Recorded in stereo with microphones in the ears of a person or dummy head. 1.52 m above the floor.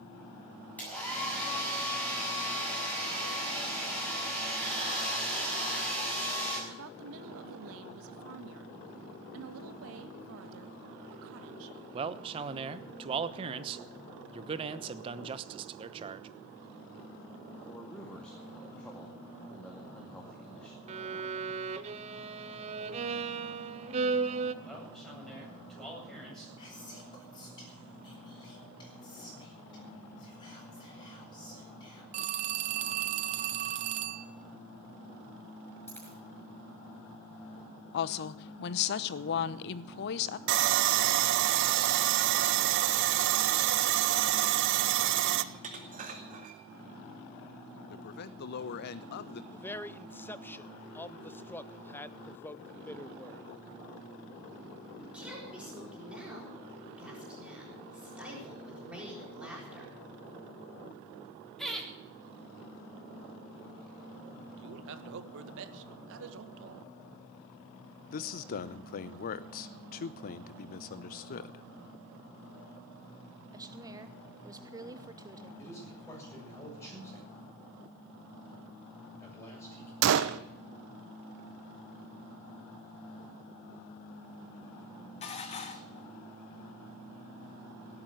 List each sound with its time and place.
0.8 s a hair dryer: 15° left (ahead or behind), 7 m
6.7 s a woman speaking: 70° right (ahead or behind), 1.4 m
11.9 s a man speaking: 25° right (ahead or behind), 1.0 m
17.6 s a man speaking: 10° left (ahead or behind), 2 m
20.9 s a violin: 30° right (ahead or behind), 0.9 m
24.6 s a man speaking: 5° left (ahead or behind), 8.5 m
26.6 s whispering: 30° left (ahead or behind), 6.5 m
32.1 s a phone ringing: 35° right (ahead or behind), 0.7 m
35.9 s a dropped coin: 10° left (ahead or behind), 6 m
37.9 s a woman speaking: 65° left (ahead or behind), 0.8 m
40.5 s sawing: 65° right (ahead or behind), 0.8 m
45.5 s dishes clattering: 45° right (ahead or behind), 2.5 m
47.9 s a man speaking: 50° left (ahead or behind), 1.0 m
49.5 s a man speaking: 15° left (ahead or behind), 0.8 m
55.0 s a woman speaking: 10° right (ahead or behind), 5.5 m
61.6 s laughter: 5° left (ahead or behind), 3.5 m
64.6 s a man speaking: 65° right (ahead or behind), 1.6 m
68.1 s a man speaking: 40° left (ahead or behind), 0.7 m
73.5 s a woman speaking: 25° right (ahead or behind), 0.9 m
75.6 s a man speaking: 20° left (ahead or behind), 8 m
80.0 s a gunshot: 70° right (ahead or behind), 0.8 m
85.2 s dishes clattering: 30° left (ahead or behind), 1.3 m